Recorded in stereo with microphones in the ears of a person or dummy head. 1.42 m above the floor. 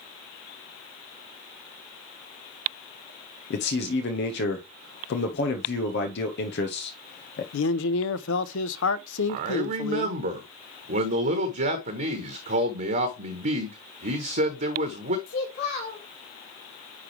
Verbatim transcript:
It sees even nature from the point of view of ideal interests. The engineer felt his heart sink painfully. I remember when the little Japanese called me off me beat, he said there was wi-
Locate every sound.
3.5 s a man speaking: 60° left (ahead or behind), 1.3 m
7.5 s a man speaking: 80° left, 0.7 m
9.3 s a man speaking: 40° right (ahead or behind), 1.0 m
15.3 s a child speaking: 65° left (ahead or behind), 4 m